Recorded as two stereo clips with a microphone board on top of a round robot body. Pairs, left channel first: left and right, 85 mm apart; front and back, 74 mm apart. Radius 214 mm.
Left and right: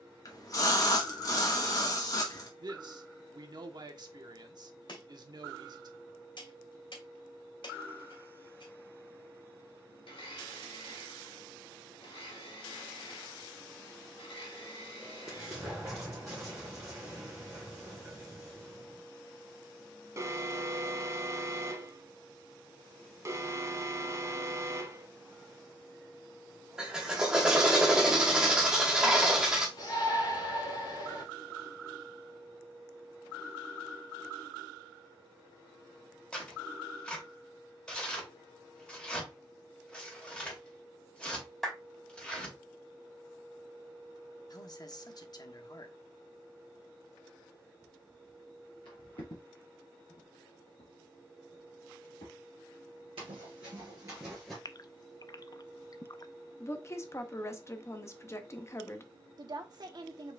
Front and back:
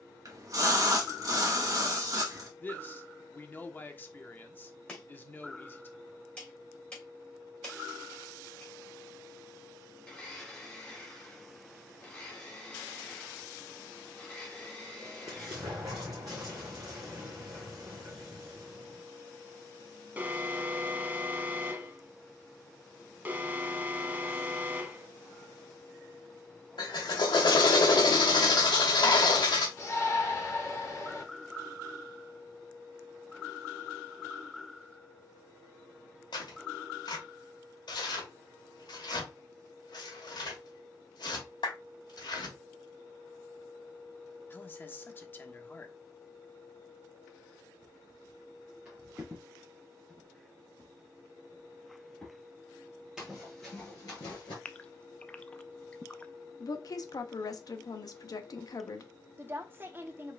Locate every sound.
0.2 s a splash: 140° left, 1.0 m
2.6 s a man speaking: 60° right, 1.2 m
4.9 s chopping: 75° left, 2.5 m
10.1 s a blender: 80° left, 1.4 m
15.0 s an explosion: 150° right, 0.6 m
20.2 s an alarm: 125° right, 1.4 m
26.8 s a drill: 10° right, 1.4 m
29.8 s a shout: 50° left, 2.5 m
36.3 s tearing paper: 10° left, 2.5 m
41.6 s a clap: straight ahead, 2.5 m
44.5 s a man speaking: 60° left, 1.1 m
47.8 s footsteps: 160° left, 1.0 m; by 52.3 s 75° left, 2.5 m
53.2 s running footsteps: 100° right, 1.5 m; by 54.5 s 5° left, 1.2 m
54.6 s a gasp: 70° left, 0.6 m
56.6 s a woman speaking: 30° left, 0.9 m
59.4 s a woman speaking: 120° right, 1.1 m